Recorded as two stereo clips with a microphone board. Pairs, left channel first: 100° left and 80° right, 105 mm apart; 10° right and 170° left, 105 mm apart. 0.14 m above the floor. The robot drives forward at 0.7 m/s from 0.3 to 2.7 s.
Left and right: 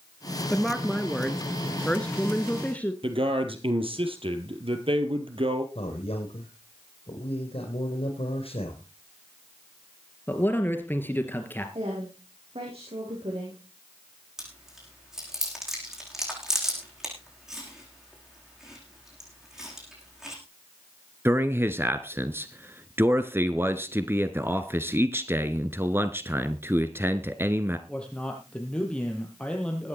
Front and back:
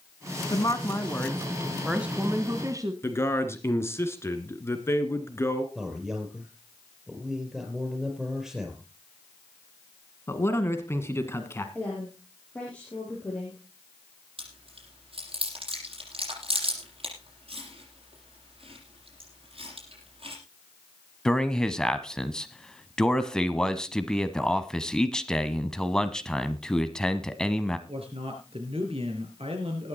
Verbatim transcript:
But mark my words, first woman to dishes. The guards insisted that they would go. Sorry, Yonker, but we ain't got more than enough for ourselves. But what on earth brings you to Cubcap? Eleven. French strawberry pudding. During his absence, Dorothy was to be at the office each day until lunchtime to attend to any matter. Was not the Nubian island of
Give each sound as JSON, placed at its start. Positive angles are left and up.
{"t": 0.5, "sound": "a woman speaking", "azimuth_deg": 15, "distance_m": 1.4}
{"t": 3.0, "sound": "a man speaking", "azimuth_deg": -75, "distance_m": 2.0}
{"t": 5.8, "sound": "a man speaking", "azimuth_deg": 85, "distance_m": 3.5}
{"t": 10.3, "sound": "a man speaking", "azimuth_deg": 40, "distance_m": 2.0}
{"t": 11.8, "sound": "a woman speaking", "azimuth_deg": -90, "distance_m": 5.0}
{"t": 14.4, "sound": "chewing", "azimuth_deg": -165, "distance_m": 6.5}
{"t": 21.2, "sound": "a man speaking", "azimuth_deg": -85, "distance_m": 1.1}
{"t": 27.9, "sound": "a man speaking", "azimuth_deg": 180, "distance_m": 4.0}